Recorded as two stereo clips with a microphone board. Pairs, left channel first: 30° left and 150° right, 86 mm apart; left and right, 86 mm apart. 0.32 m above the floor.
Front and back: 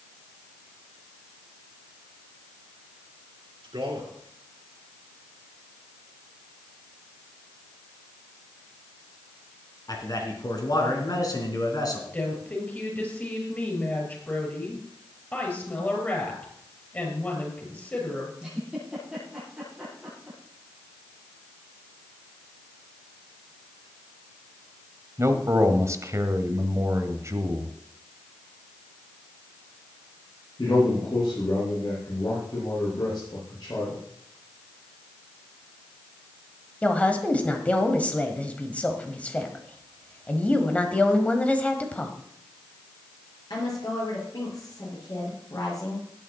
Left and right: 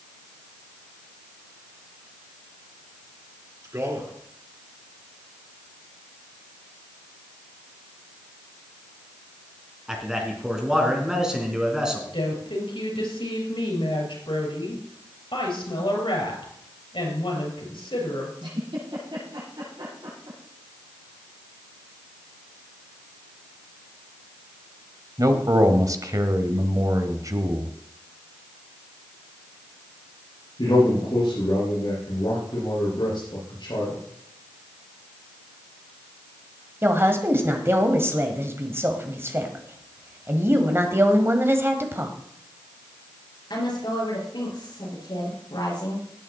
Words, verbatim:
Escola. After that, he pours water and medicine into a vessel. Don't think you deceive me, Madge Brody. I smell a rat, and one of considerable. No earl must carry memorial jewel. He held him closer around the neck and rocked him on her breast like a child. Your husband is not the only slave that has been sold from his family, and you are not the only one that has had to part. I must go over to Phoenix, said the kid, rising.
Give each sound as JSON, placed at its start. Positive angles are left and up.
{"t": 3.6, "sound": "a man speaking", "azimuth_deg": -140, "distance_m": 4.0}
{"t": 9.9, "sound": "a man speaking", "azimuth_deg": -10, "distance_m": 3.0}
{"t": 12.1, "sound": "a woman speaking", "azimuth_deg": 95, "distance_m": 5.0}
{"t": 18.4, "sound": "a giggle", "azimuth_deg": -65, "distance_m": 7.5}
{"t": 25.2, "sound": "a man speaking", "azimuth_deg": -110, "distance_m": 1.3}
{"t": 30.6, "sound": "a man speaking", "azimuth_deg": 60, "distance_m": 7.5}
{"t": 36.8, "sound": "a woman speaking", "azimuth_deg": -40, "distance_m": 1.7}
{"t": 43.5, "sound": "a woman speaking", "azimuth_deg": 65, "distance_m": 7.0}